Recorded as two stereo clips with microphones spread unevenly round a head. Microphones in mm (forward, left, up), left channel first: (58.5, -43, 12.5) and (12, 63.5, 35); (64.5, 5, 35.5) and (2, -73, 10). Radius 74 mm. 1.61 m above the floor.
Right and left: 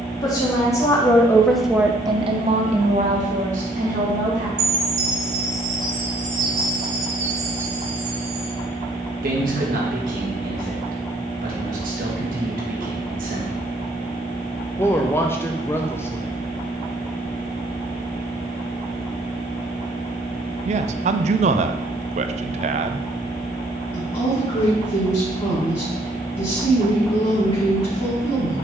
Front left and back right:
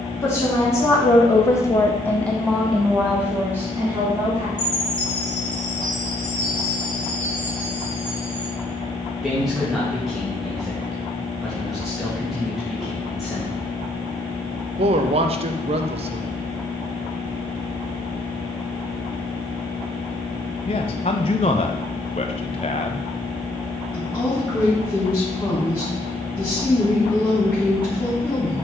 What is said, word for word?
But Sir Launcelot rode over thwart and endlong in wild force, and held no path. James could not be king in fact, but he must still continue to be king in sentiment. Fuller watched him breathlessly. Yes, how did you know that? Questioned Tad. Of all the great things promised, the scenery alone came to fulfillment.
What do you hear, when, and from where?
0.2 s a woman speaking: 5° right, 1.7 m; by 4.5 s 150° left, 2.5 m
4.6 s a chime: 110° left, 1.6 m
9.2 s a man speaking: 140° left, 1.7 m
14.8 s a man speaking: 135° right, 0.7 m
20.6 s a man speaking: 95° left, 0.5 m
23.9 s a woman speaking: 25° right, 2.5 m